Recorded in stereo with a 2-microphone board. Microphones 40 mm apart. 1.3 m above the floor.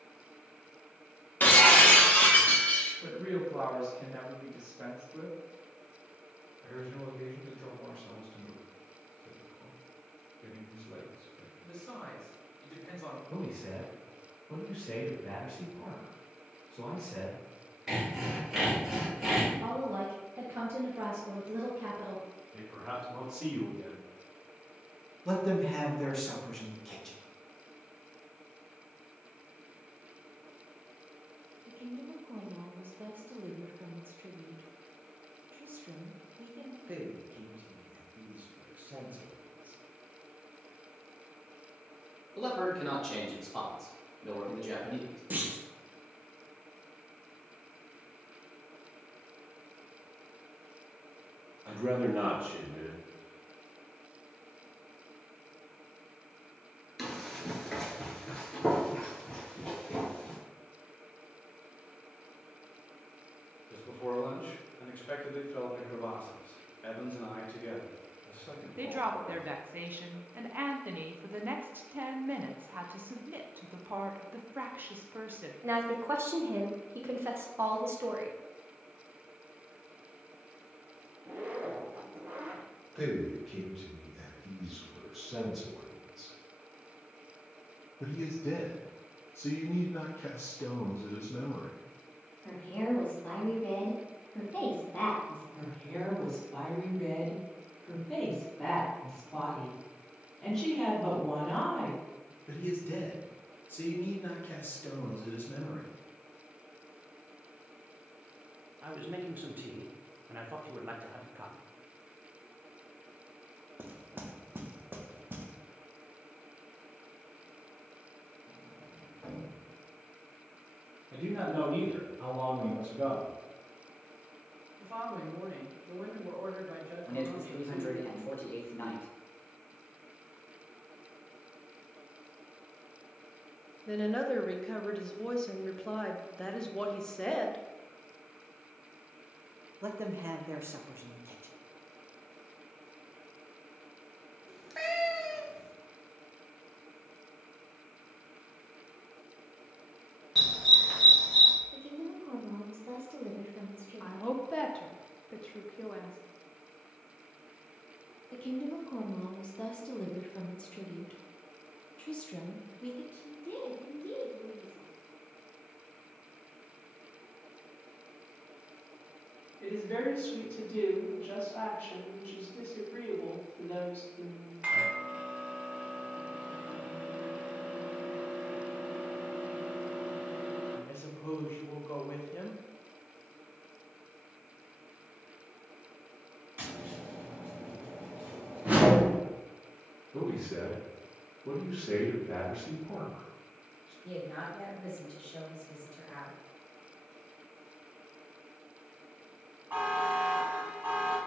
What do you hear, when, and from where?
1.4 s breaking glass: 45° left (ahead or behind), 1.0 m
3.0 s a woman speaking: 15° right (ahead or behind), 1.9 m
6.6 s a man speaking: 25° left (ahead or behind), 1.9 m
11.6 s a man speaking: 10° left (ahead or behind), 1.7 m
13.3 s a man speaking: 25° left (ahead or behind), 2 m
17.9 s sawing: 5° right (ahead or behind), 2 m
19.6 s a woman speaking: 75° right (ahead or behind), 0.8 m
22.5 s a man speaking: 15° right (ahead or behind), 1.6 m
25.2 s a man speaking: 10° left (ahead or behind), 1.3 m
31.7 s a woman speaking: 55° right (ahead or behind), 0.7 m
36.9 s a man speaking: 40° right (ahead or behind), 0.8 m
42.4 s a man speaking: 5° left (ahead or behind), 1.6 m
45.3 s a clunk: 45° right (ahead or behind), 0.7 m
51.6 s a man speaking: 45° right (ahead or behind), 0.8 m
57.0 s running footsteps: centre (ahead or behind), 1.3 m; by 60.4 s 25° left (ahead or behind), 2.5 m
63.7 s a man speaking: 45° left (ahead or behind), 1.3 m
68.8 s a woman speaking: 50° right (ahead or behind), 0.5 m
75.6 s a woman speaking: 75° right (ahead or behind), 0.6 m
81.2 s a zipper: 60° right (ahead or behind), 0.7 m
83.0 s a man speaking: 5° right (ahead or behind), 1.9 m
88.0 s a man speaking: 65° left (ahead or behind), 0.6 m
92.5 s a woman speaking: 40° left (ahead or behind), 1.9 m
95.5 s a woman speaking: 10° left (ahead or behind), 1.8 m
102.5 s a man speaking: 55° left (ahead or behind), 1.2 m
108.8 s a man speaking: 50° right (ahead or behind), 0.7 m
113.8 s knocking: 55° right (ahead or behind), 0.5 m
118.5 s a sliding door: 35° left (ahead or behind), 0.8 m
121.1 s a man speaking: 45° right (ahead or behind), 1.0 m
124.8 s a woman speaking: 60° right (ahead or behind), 1.1 m
127.1 s a man speaking: 65° left (ahead or behind), 0.8 m
133.9 s a woman speaking: 15° left (ahead or behind), 0.5 m
139.8 s a man speaking: 75° right (ahead or behind), 0.6 m
144.5 s a cat meowing: centre (ahead or behind), 0.6 m
150.3 s a dog barking: 5° left (ahead or behind), 1.6 m
151.7 s a woman speaking: 70° right (ahead or behind), 0.8 m
154.0 s a woman speaking: 25° left (ahead or behind), 0.5 m
158.3 s a woman speaking: 25° left (ahead or behind), 0.6 m
163.1 s a woman speaking: 55° left (ahead or behind), 1.0 m
169.6 s a woman speaking: 40° left (ahead or behind), 2 m
174.6 s a microwave: 35° right (ahead or behind), 1.0 m
180.9 s a woman speaking: 70° left (ahead or behind), 0.9 m
186.6 s tapping: 60° right (ahead or behind), 2 m
188.7 s a whoosh: 40° right (ahead or behind), 1.1 m
190.1 s a man speaking: centre (ahead or behind), 1.6 m
194.0 s a woman speaking: 25° left (ahead or behind), 2 m
199.7 s a buzzer: 55° right (ahead or behind), 2.0 m